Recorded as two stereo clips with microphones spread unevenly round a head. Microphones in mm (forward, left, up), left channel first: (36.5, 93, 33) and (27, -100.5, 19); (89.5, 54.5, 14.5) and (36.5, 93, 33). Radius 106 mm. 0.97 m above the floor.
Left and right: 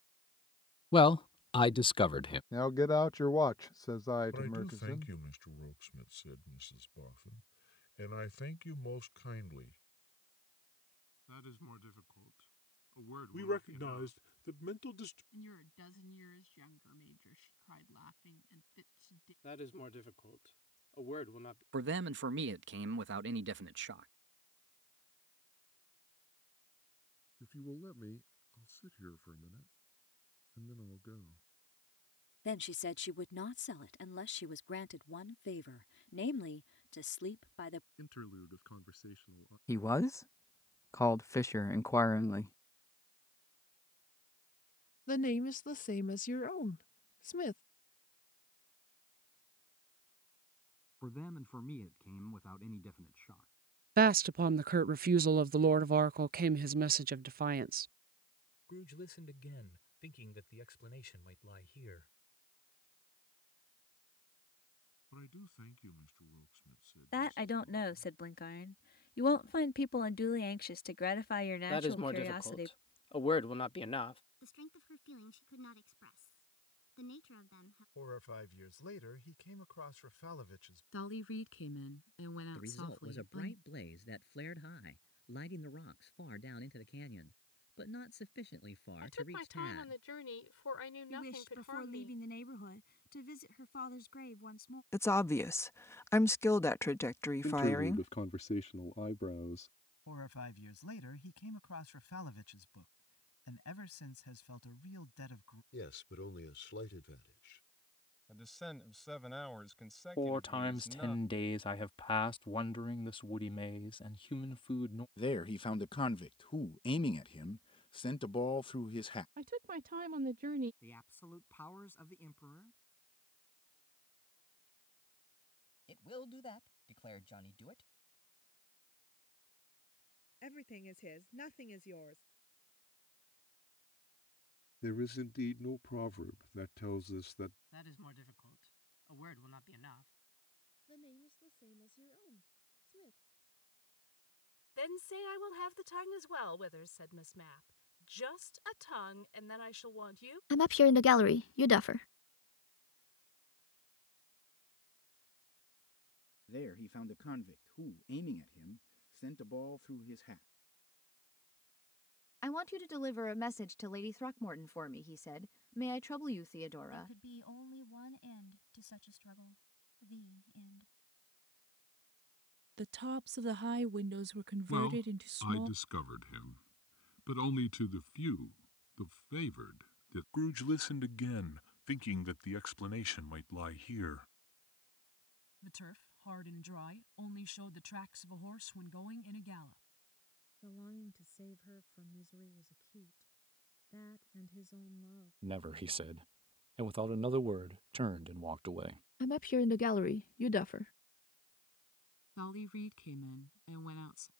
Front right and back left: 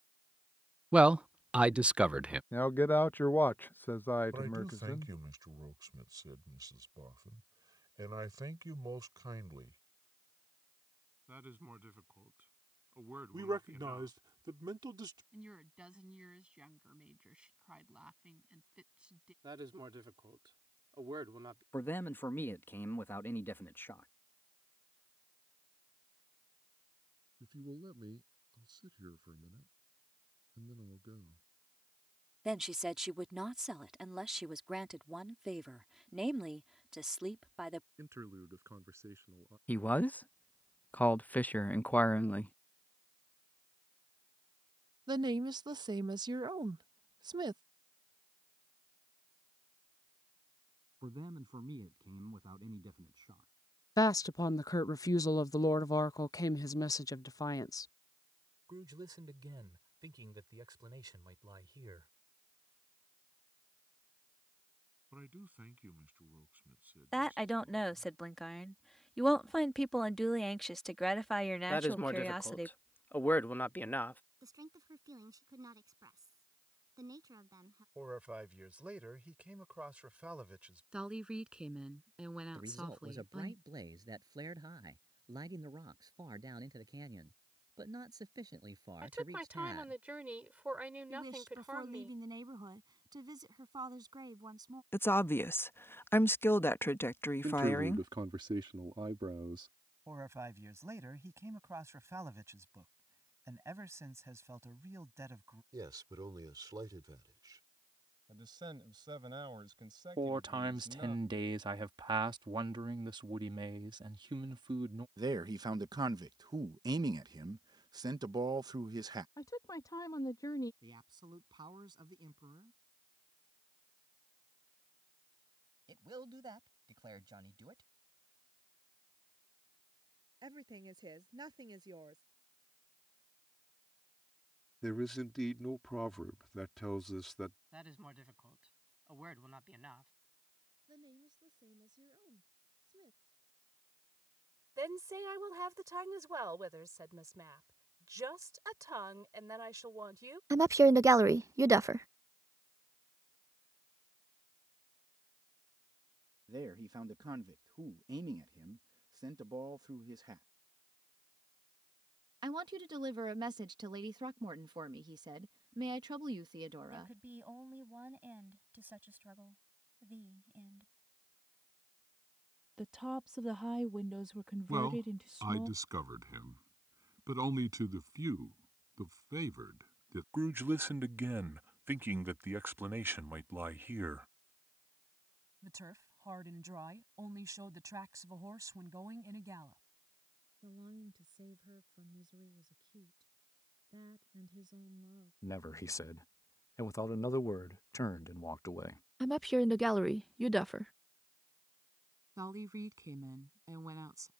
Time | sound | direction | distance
0.9 | a man speaking | 55° left | ?
2.5 | a man speaking | 15° left | ?
4.3 | a man speaking | 130° left | ?
11.3 | a woman speaking | 85° left | ?
13.3 | a man speaking | 130° left | ?
15.3 | a woman speaking | 70° left | ?
19.4 | a woman speaking | 145° left | ?
21.7 | a man speaking | 95° right | ?
27.4 | a man speaking | 165° left | ?
32.5 | a woman speaking | 60° left | ?
38.0 | a man speaking | 100° left | ?
39.7 | a man speaking | 10° left | ?
45.1 | a woman speaking | 140° left | ?
51.0 | a man speaking | 170° left | ?
54.0 | a woman speaking | 50° right | ?
58.7 | a man speaking | 135° left | ?
65.1 | a man speaking | 80° left | ?
67.1 | a woman speaking | 45° left | ?
71.7 | a woman speaking | 25° left | ?
74.4 | a woman speaking | 125° left | ?
78.0 | a man speaking | 75° left | ?
80.9 | a woman speaking | 70° left | ?
82.5 | a man speaking | 130° left | ?
89.0 | a woman speaking | 75° left | ?
91.1 | a woman speaking | 135° left | ?
94.9 | a woman speaking | 10° left | ?
97.4 | a man speaking | 150° left | ?
100.1 | a man speaking | 105° left | ?
105.7 | a man speaking | 130° left | ?
108.3 | a man speaking | 175° left | ?
110.2 | a man speaking | 155° left | ?
115.2 | a man speaking | 150° left | ?
119.4 | a woman speaking | 50° right | ?
120.8 | a man speaking | 170° left | ?
125.9 | a man speaking | 155° left | ?
130.4 | a woman speaking | 145° left | ?
134.8 | a man speaking | 50° left | ?
137.7 | a woman speaking | 75° left | ?
140.9 | a woman speaking | 155° left | ?
144.8 | a woman speaking | 115° left | ?
150.5 | a woman speaking | 95° left | ?
156.5 | a man speaking | 120° left | ?
162.4 | a woman speaking | 165° left | ?
166.9 | a woman speaking | 85° left | ?
172.8 | a woman speaking | 125° right | ?
174.7 | a man speaking | 115° left | ?
180.3 | a man speaking | 85° left | ?
185.6 | a woman speaking | 110° left | ?
190.6 | a woman speaking | 165° left | ?
195.4 | a man speaking | 35° right | ?
199.2 | a woman speaking | 45° left | ?
202.4 | a woman speaking | 115° left | ?